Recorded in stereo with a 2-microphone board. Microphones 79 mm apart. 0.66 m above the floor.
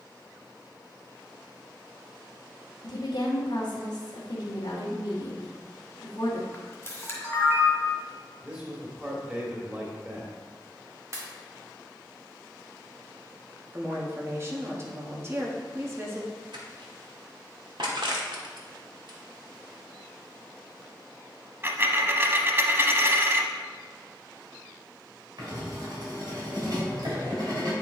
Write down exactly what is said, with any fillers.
He began the process of thinking about it immediately, before the war. This was the part David liked best. For more information or to volunteer, please visit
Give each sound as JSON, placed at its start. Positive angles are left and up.
{"t": 2.8, "sound": "a woman speaking", "side_deg": 60, "distance_m": 1.8}
{"t": 6.5, "sound": "a camera shutter", "side_deg": 30, "distance_m": 1.6}
{"t": 8.4, "sound": "a man speaking", "side_deg": -20, "distance_m": 2.0}
{"t": 11.1, "sound": "a pop", "side_deg": -40, "distance_m": 2.5}
{"t": 13.7, "sound": "a woman speaking", "side_deg": -35, "distance_m": 1.3}
{"t": 16.5, "sound": "crushing", "side_deg": -70, "distance_m": 1.2}
{"t": 21.6, "sound": "a dropped coin", "side_deg": -30, "distance_m": 0.7}
{"t": 25.4, "sound": "writing", "side_deg": -55, "distance_m": 3.5}